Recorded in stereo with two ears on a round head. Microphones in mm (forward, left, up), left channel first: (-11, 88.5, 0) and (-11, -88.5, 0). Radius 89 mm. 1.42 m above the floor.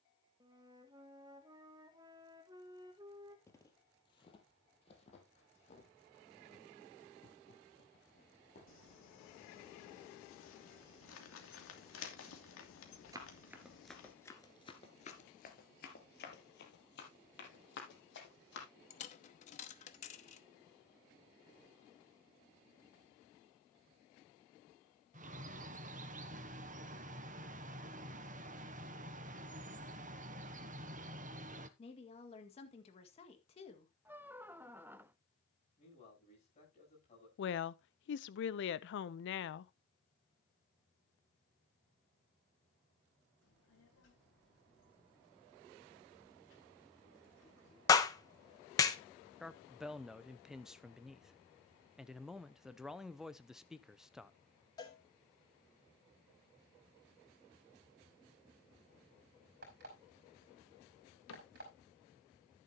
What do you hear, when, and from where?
0.4 s a flute: 20° right (ahead or behind), 1.3 m
3.5 s footsteps: 15° left (ahead or behind), 2 m; by 9.7 s 40° left (ahead or behind), 8 m
8.7 s crumpling: 80° left, 2.5 m
13.1 s running footsteps: 20° right (ahead or behind), 1.8 m; by 18.7 s 65° left (ahead or behind), 4.5 m
18.9 s a dropped coin: 35° left (ahead or behind), 0.9 m
25.1 s a bird: 40° right (ahead or behind), 0.9 m
31.8 s a woman speaking: 30° left (ahead or behind), 1.9 m
34.0 s a squeak: 10° right (ahead or behind), 0.6 m
35.8 s a man speaking: 35° left (ahead or behind), 9 m
37.4 s a woman speaking: 65° left (ahead or behind), 0.6 m
43.4 s a child speaking: 65° left (ahead or behind), 7 m
47.9 s a clap: 20° left (ahead or behind), 1.1 m
49.4 s a man speaking: centre (ahead or behind), 0.5 m
54.8 s a cowbell: 20° left (ahead or behind), 3 m
59.6 s an alarm clock: 50° right (ahead or behind), 5.5 m
61.3 s a cupboard door: 70° left (ahead or behind), 1.6 m